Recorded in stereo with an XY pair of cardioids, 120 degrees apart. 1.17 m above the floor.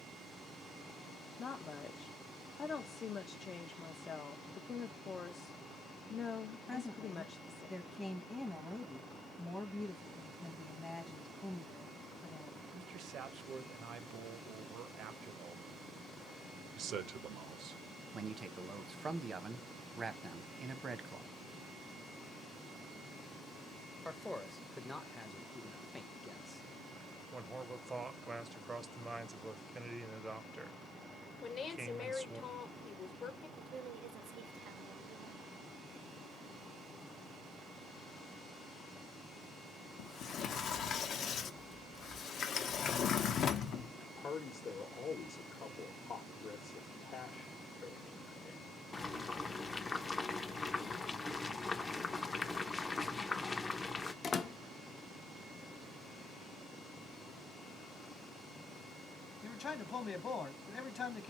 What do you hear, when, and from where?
1.4 s a woman speaking: 35° left, 0.5 m
6.7 s a woman speaking: 10° left, 0.8 m
12.7 s a man speaking: 60° right, 0.8 m
16.8 s a man speaking: 60° right, 0.7 m
18.1 s a man speaking: 30° right, 0.7 m
24.1 s a man speaking: 10° left, 0.7 m
27.3 s a man speaking: 20° right, 0.6 m
31.4 s a woman speaking: 45° left, 1.0 m
33.6 s a woman speaking: 65° right, 0.7 m
40.0 s a sliding door: 60° left, 0.8 m
44.0 s a man speaking: 45° left, 0.9 m
48.9 s boiling: 25° left, 0.6 m
54.2 s a door slam: 35° left, 0.6 m
59.4 s a man speaking: 40° left, 1.3 m